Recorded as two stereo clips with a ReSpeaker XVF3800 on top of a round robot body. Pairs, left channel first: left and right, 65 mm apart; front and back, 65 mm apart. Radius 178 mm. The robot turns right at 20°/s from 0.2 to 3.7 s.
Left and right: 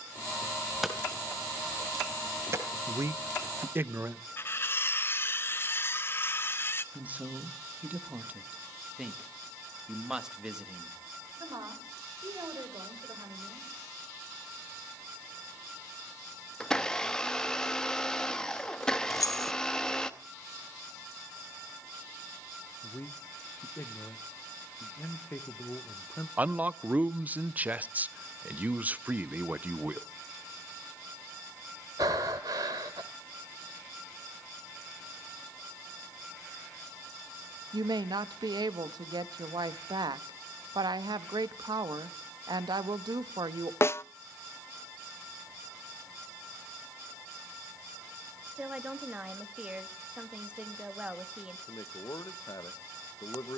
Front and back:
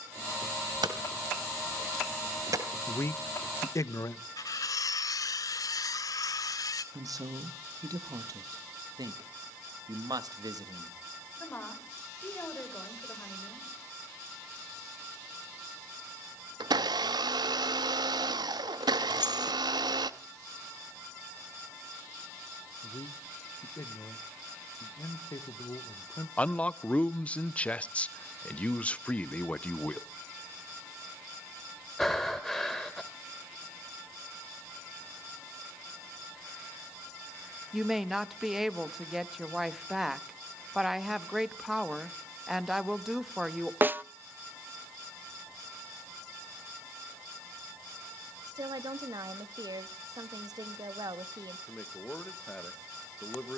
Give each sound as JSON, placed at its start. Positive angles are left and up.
{"t": 0.8, "sound": "hammering", "azimuth_deg": 180, "distance_m": 1.7}
{"t": 2.9, "sound": "a man speaking", "azimuth_deg": -50, "distance_m": 1.0}
{"t": 4.4, "sound": "cutlery clinking", "azimuth_deg": 30, "distance_m": 0.9}
{"t": 6.9, "sound": "a woman speaking", "azimuth_deg": -155, "distance_m": 1.4}
{"t": 9.0, "sound": "a man speaking", "azimuth_deg": -170, "distance_m": 1.7}
{"t": 11.4, "sound": "a woman speaking", "azimuth_deg": -65, "distance_m": 5.5}
{"t": 16.6, "sound": "a blender", "azimuth_deg": 170, "distance_m": 0.8}
{"t": 19.1, "sound": "keys jangling", "azimuth_deg": 55, "distance_m": 0.6}
{"t": 22.8, "sound": "a man speaking", "azimuth_deg": 30, "distance_m": 1.0}
{"t": 26.4, "sound": "a man speaking", "azimuth_deg": -50, "distance_m": 0.8}
{"t": 32.0, "sound": "breathing", "azimuth_deg": -85, "distance_m": 0.6}
{"t": 37.7, "sound": "a woman speaking", "azimuth_deg": -95, "distance_m": 1.2}
{"t": 43.8, "sound": "a snare drum", "azimuth_deg": 130, "distance_m": 0.7}
{"t": 48.5, "sound": "a woman speaking", "azimuth_deg": -165, "distance_m": 1.4}
{"t": 51.7, "sound": "a man speaking", "azimuth_deg": 70, "distance_m": 1.5}